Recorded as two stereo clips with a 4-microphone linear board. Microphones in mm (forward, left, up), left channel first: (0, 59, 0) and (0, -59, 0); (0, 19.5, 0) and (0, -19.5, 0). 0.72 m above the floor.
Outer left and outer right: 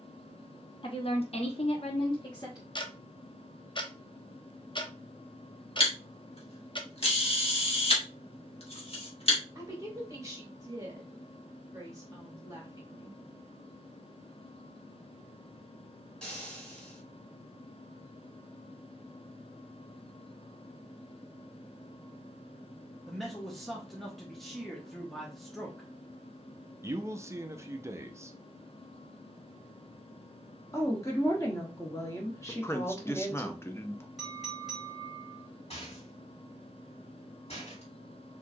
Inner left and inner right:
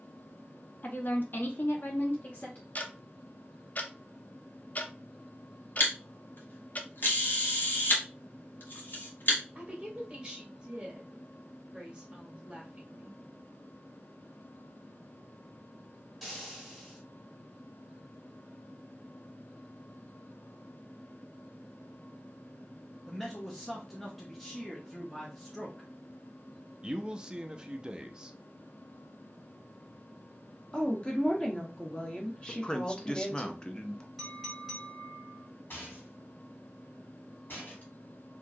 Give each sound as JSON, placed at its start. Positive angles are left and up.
{"t": 0.8, "sound": "a woman speaking", "side_deg": 45, "distance_m": 0.9}
{"t": 2.8, "sound": "ticking", "side_deg": 40, "distance_m": 0.5}
{"t": 5.8, "sound": "a camera shutter", "side_deg": 55, "distance_m": 1.3}
{"t": 9.6, "sound": "a woman speaking", "side_deg": -30, "distance_m": 1.8}
{"t": 16.2, "sound": "frying", "side_deg": 5, "distance_m": 1.8}
{"t": 23.1, "sound": "a man speaking", "side_deg": 5, "distance_m": 0.9}
{"t": 26.8, "sound": "a man speaking", "side_deg": -25, "distance_m": 0.5}
{"t": 30.7, "sound": "a woman speaking", "side_deg": 25, "distance_m": 1.3}
{"t": 32.5, "sound": "a man speaking", "side_deg": 20, "distance_m": 0.5}
{"t": 34.2, "sound": "a clink", "side_deg": 0, "distance_m": 1.7}
{"t": 35.7, "sound": "a rattle", "side_deg": 60, "distance_m": 2.5}